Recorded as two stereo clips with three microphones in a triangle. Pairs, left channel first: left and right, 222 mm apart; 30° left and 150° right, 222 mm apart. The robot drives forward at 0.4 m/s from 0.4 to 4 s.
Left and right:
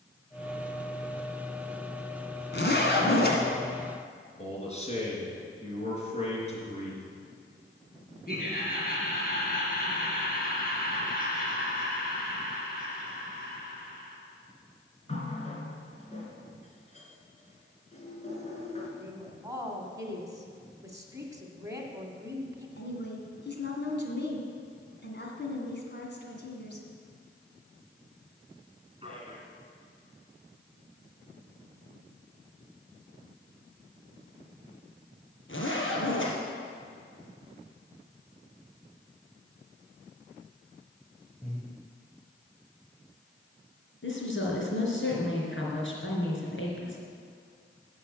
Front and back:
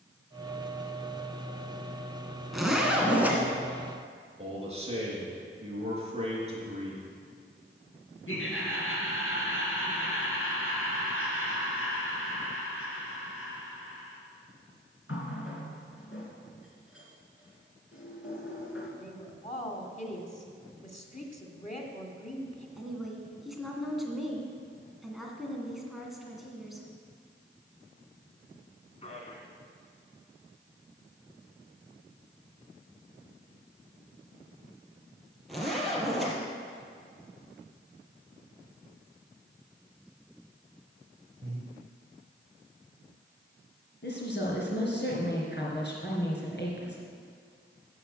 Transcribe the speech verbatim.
All the same, you're afraid to breathe. They were all hideous, with streaks of red or green. Anyway, he's not known to me, and I've been in these parts twenty years. This result is most certainly accomplished by means of Apis.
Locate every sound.
2.5 s a zipper: 120° left, 1.8 m; by 3.4 s 130° left, 2.0 m
4.4 s a man speaking: 150° left, 4 m
8.3 s laughter: 45° left, 5 m
15.1 s a running tap: 35° left, 2.5 m
19.0 s a woman speaking: 20° right, 1.7 m
22.8 s a woman speaking: 120° left, 2.5 m
29.0 s a man speaking: 25° right, 2.5 m
35.5 s a zipper: 120° left, 2.5 m
41.4 s breathing: straight behind, 4.5 m
44.0 s a woman speaking: 65° left, 3.5 m